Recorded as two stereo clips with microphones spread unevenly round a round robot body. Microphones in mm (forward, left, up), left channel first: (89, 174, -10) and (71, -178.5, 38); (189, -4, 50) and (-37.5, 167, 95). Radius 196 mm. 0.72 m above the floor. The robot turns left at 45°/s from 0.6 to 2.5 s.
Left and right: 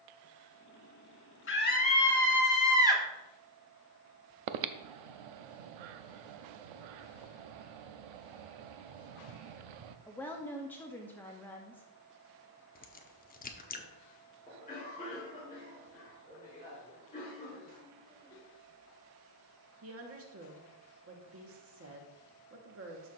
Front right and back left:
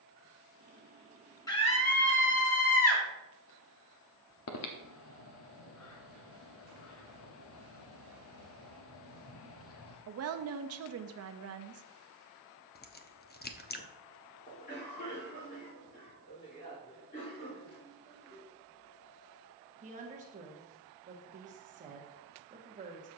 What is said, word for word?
A well-known children's rhyme runs. He understood what the beast said, what the birds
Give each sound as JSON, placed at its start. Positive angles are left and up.
{"t": 1.5, "sound": "a scream", "azimuth_deg": 35, "distance_m": 2.5}
{"t": 4.5, "sound": "breathing", "azimuth_deg": -85, "distance_m": 0.6}
{"t": 10.1, "sound": "a woman speaking", "azimuth_deg": 160, "distance_m": 0.6}
{"t": 12.8, "sound": "a crack", "azimuth_deg": 20, "distance_m": 1.0}
{"t": 14.5, "sound": "a cough", "azimuth_deg": 20, "distance_m": 3.0}
{"t": 19.8, "sound": "a woman speaking", "azimuth_deg": -150, "distance_m": 1.2}